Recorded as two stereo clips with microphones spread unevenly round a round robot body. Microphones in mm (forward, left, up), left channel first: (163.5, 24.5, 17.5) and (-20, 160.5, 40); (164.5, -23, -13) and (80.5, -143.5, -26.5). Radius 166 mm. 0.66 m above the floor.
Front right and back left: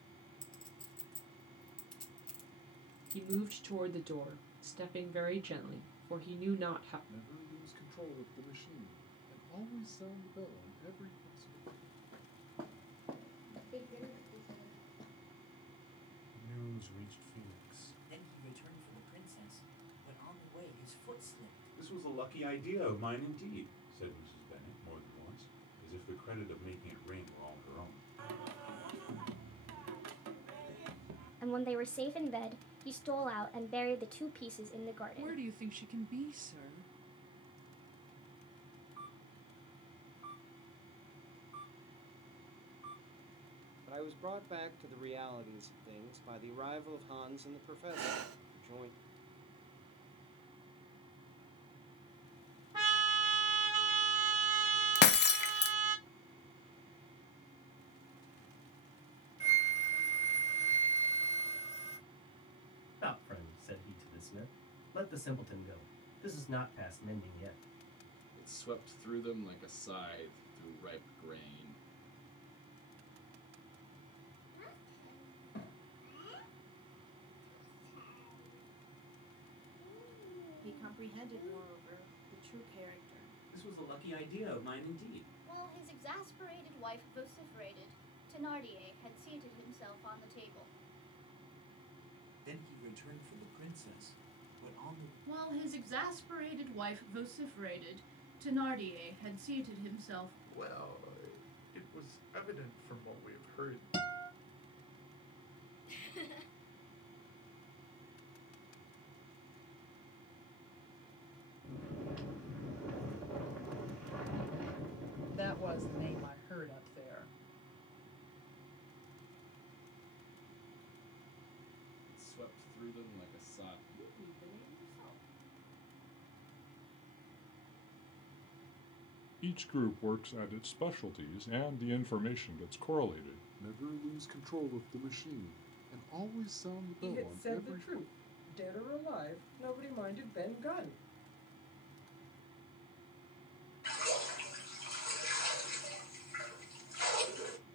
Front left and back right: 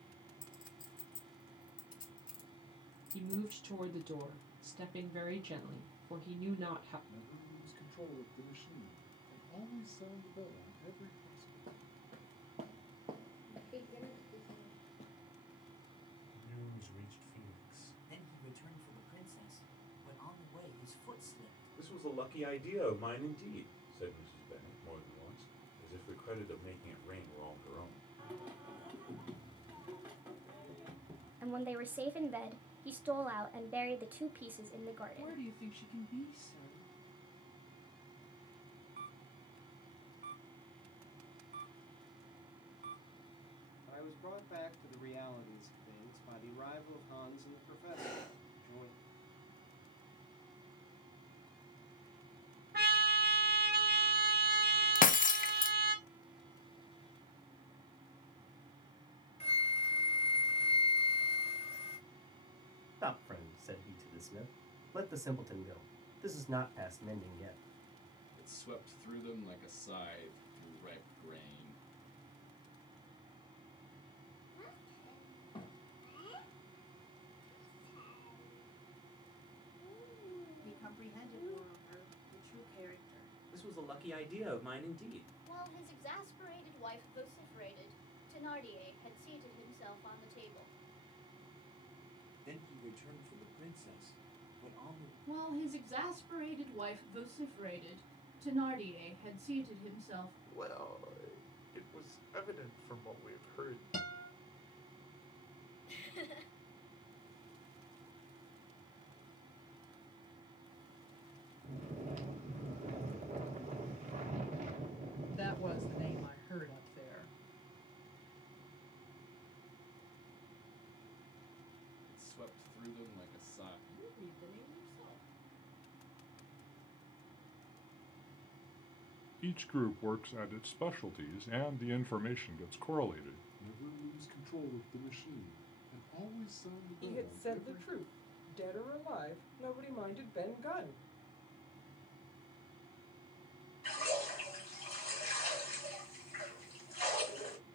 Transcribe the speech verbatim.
He moved toward the door, stepping very gently, for he knew not how... Never lose control of the machine, and always sound the bell on every possible. News reached Felix. Then he returned for the princess, but on the way his foot slipped. This was a lucky idea of mine indeed, said Missus Bennet more than once, as if the credit of making it rain were all her own. And when they were safe in bed, he stole out and buried the two pieces in the garden. Where do you think she can be, sir? But I was brought back to the realities of things by the arrival of Hans and the professor. Joint. Stop, friend, said he to the smith. Let the simpleton go. This is not past mending yet. It swept through them like a scythe through ripe grain. He comprehended, moreover, the true character. This was a lucky idea of mine indeed. While his exasperated wife vociferated, Thénardier had seated himself on the table. Then he returned for the princess, but on the... While his exasperated wife vociferated, Thénardier had seated himself... Well, it was evident from what we have heard. That was the name I heard up there. Swept through them like a scythe. You read the name yourself. Each group works at its specialties, and the information gets correlated. Never lose control of the machine, and always sound the bell. He had said the truth. Dead or alive, nobody minded Ben Gunn.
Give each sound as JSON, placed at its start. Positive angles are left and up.
{"t": 0.4, "sound": "a clink", "azimuth_deg": 30, "distance_m": 3.0}
{"t": 3.1, "sound": "a woman speaking", "azimuth_deg": -155, "distance_m": 0.7}
{"t": 7.1, "sound": "a man speaking", "azimuth_deg": 35, "distance_m": 3.5}
{"t": 11.7, "sound": "footsteps", "azimuth_deg": -145, "distance_m": 1.3}
{"t": 16.3, "sound": "a man speaking", "azimuth_deg": 30, "distance_m": 2.5}
{"t": 18.1, "sound": "a man speaking", "azimuth_deg": -10, "distance_m": 2.0}
{"t": 21.8, "sound": "a man speaking", "azimuth_deg": 0, "distance_m": 2.5}
{"t": 28.2, "sound": "singing", "azimuth_deg": 155, "distance_m": 0.5}
{"t": 31.4, "sound": "a woman speaking", "azimuth_deg": -95, "distance_m": 0.6}
{"t": 35.2, "sound": "a woman speaking", "azimuth_deg": 95, "distance_m": 0.7}
{"t": 39.0, "sound": "a camera shutter", "azimuth_deg": -95, "distance_m": 0.8}
{"t": 43.9, "sound": "a man speaking", "azimuth_deg": 80, "distance_m": 0.7}
{"t": 47.9, "sound": "breathing", "azimuth_deg": 135, "distance_m": 0.7}
{"t": 52.7, "sound": "a trumpet", "azimuth_deg": -135, "distance_m": 0.7}
{"t": 55.0, "sound": "breaking glass", "azimuth_deg": 15, "distance_m": 0.5}
{"t": 59.4, "sound": "a flute", "azimuth_deg": 15, "distance_m": 1.7}
{"t": 63.0, "sound": "a man speaking", "azimuth_deg": -65, "distance_m": 1.7}
{"t": 68.4, "sound": "a man speaking", "azimuth_deg": 35, "distance_m": 3.5}
{"t": 74.5, "sound": "a child speaking", "azimuth_deg": -5, "distance_m": 1.4}
{"t": 80.6, "sound": "a woman speaking", "azimuth_deg": 110, "distance_m": 1.1}
{"t": 83.5, "sound": "a man speaking", "azimuth_deg": -40, "distance_m": 1.5}
{"t": 85.5, "sound": "a woman speaking", "azimuth_deg": 25, "distance_m": 3.5}
{"t": 92.5, "sound": "a man speaking", "azimuth_deg": -175, "distance_m": 1.0}
{"t": 95.3, "sound": "a woman speaking", "azimuth_deg": 175, "distance_m": 1.7}
{"t": 100.5, "sound": "a man speaking", "azimuth_deg": -15, "distance_m": 1.9}
{"t": 103.9, "sound": "a guitar", "azimuth_deg": 30, "distance_m": 2.5}
{"t": 105.9, "sound": "laughter", "azimuth_deg": 15, "distance_m": 2.5}
{"t": 111.6, "sound": "snoring", "azimuth_deg": -130, "distance_m": 1.2}
{"t": 115.3, "sound": "a woman speaking", "azimuth_deg": 20, "distance_m": 3.0}
{"t": 122.1, "sound": "a man speaking", "azimuth_deg": -25, "distance_m": 1.2}
{"t": 123.9, "sound": "a woman speaking", "azimuth_deg": -130, "distance_m": 1.5}
{"t": 129.4, "sound": "a man speaking", "azimuth_deg": -20, "distance_m": 0.6}
{"t": 133.6, "sound": "a man speaking", "azimuth_deg": 65, "distance_m": 0.8}
{"t": 137.0, "sound": "a woman speaking", "azimuth_deg": 5, "distance_m": 2.0}
{"t": 143.8, "sound": "a splash", "azimuth_deg": 10, "distance_m": 3.0}